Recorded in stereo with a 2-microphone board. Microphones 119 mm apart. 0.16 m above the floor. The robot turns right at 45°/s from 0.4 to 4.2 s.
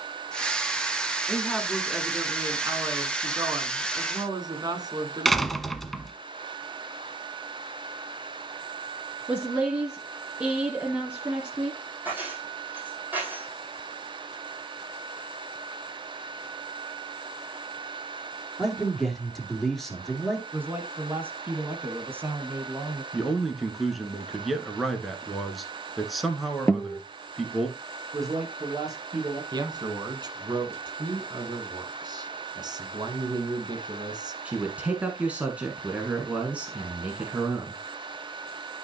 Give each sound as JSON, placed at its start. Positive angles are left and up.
{"t": 1.3, "sound": "a woman speaking", "azimuth_deg": 170, "distance_m": 2.0}
{"t": 5.2, "sound": "a door slam", "side_deg": 0, "distance_m": 0.9}
{"t": 9.3, "sound": "a woman speaking", "side_deg": -15, "distance_m": 2.0}
{"t": 12.1, "sound": "keys jangling", "side_deg": -15, "distance_m": 5.0}
{"t": 18.6, "sound": "a man speaking", "side_deg": 0, "distance_m": 2.5}
{"t": 20.5, "sound": "a man speaking", "side_deg": -15, "distance_m": 1.4}
{"t": 23.1, "sound": "a man speaking", "side_deg": 0, "distance_m": 1.6}
{"t": 26.7, "sound": "a guitar", "side_deg": 10, "distance_m": 0.6}
{"t": 28.1, "sound": "a man speaking", "side_deg": -30, "distance_m": 6.5}
{"t": 29.5, "sound": "a man speaking", "side_deg": -35, "distance_m": 1.5}
{"t": 34.5, "sound": "a man speaking", "side_deg": -10, "distance_m": 1.4}